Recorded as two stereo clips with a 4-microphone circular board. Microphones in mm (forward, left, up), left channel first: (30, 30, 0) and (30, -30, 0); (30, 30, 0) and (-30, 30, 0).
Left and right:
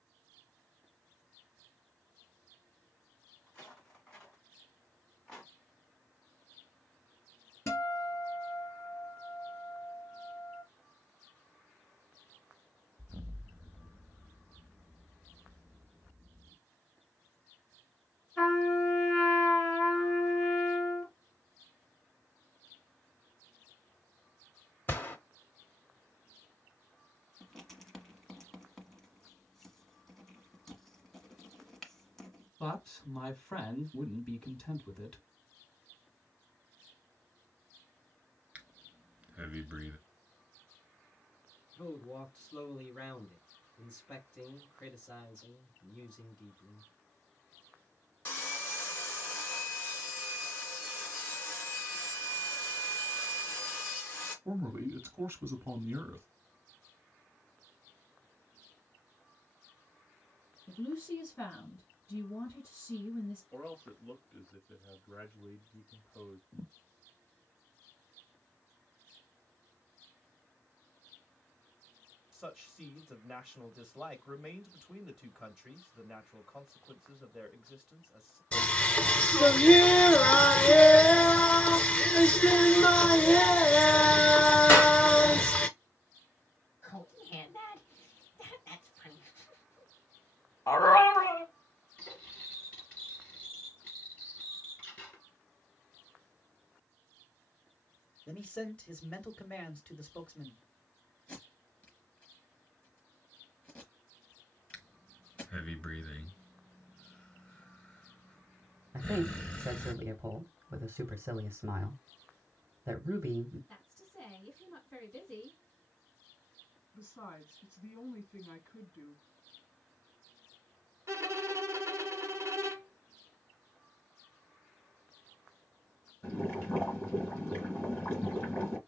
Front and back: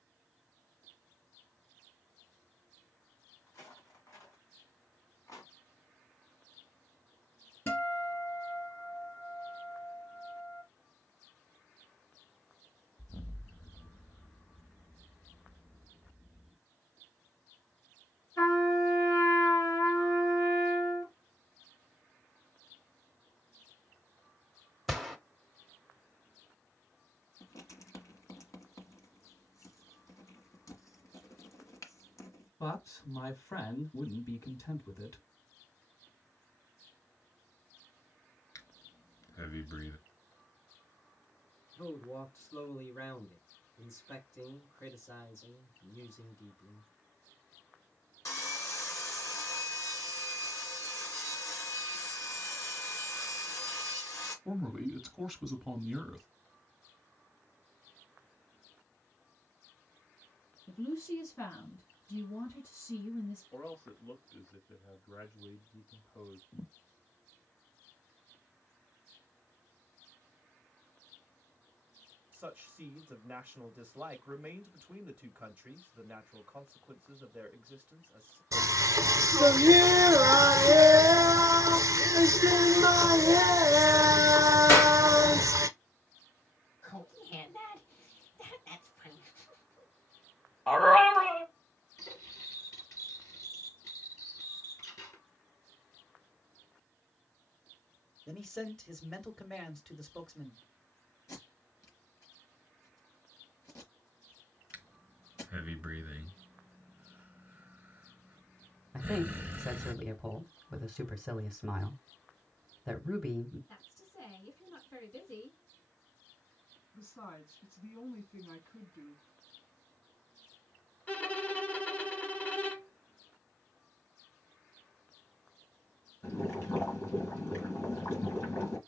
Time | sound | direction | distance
3.5 | footsteps | 25° left | 4 m
7.7 | a guitar | 50° left | 2.5 m
13.0 | an explosion | 40° right | 0.6 m
18.4 | a trumpet | 25° left | 2.5 m
24.9 | a gunshot | 90° left | 0.8 m
27.4 | writing | 5° left | 1.0 m
32.6 | a man speaking | 15° left | 2.5 m
38.5 | breathing | 20° right | 1.1 m
41.8 | a man speaking | 25° left | 3 m
48.2 | sawing | 30° left | 2.5 m
54.5 | a man speaking | 95° right | 1.1 m
60.7 | a woman speaking | 40° left | 3 m
63.5 | a man speaking | 35° left | 3 m
66.5 | a thud | 40° left | 1.5 m
72.3 | a man speaking | 165° right | 0.9 m
78.5 | singing | 160° left | 0.6 m
84.7 | a clap | 40° left | 2.5 m
86.8 | laughter | 35° left | 3 m
90.7 | a dog barking | 75° left | 0.8 m
92.0 | cutlery clinking | 25° left | 3 m
98.3 | a man speaking | 70° left | 1.1 m
101.3 | tape being pulled | 30° left | 4 m
104.7 | breathing | 135° left | 1.4 m
108.9 | a man speaking | 75° right | 1.2 m
113.7 | a woman speaking | 20° left | 3 m
116.9 | a woman speaking | 45° left | 3 m
121.1 | a violin | 60° right | 0.8 m
126.2 | boiling | 35° left | 4 m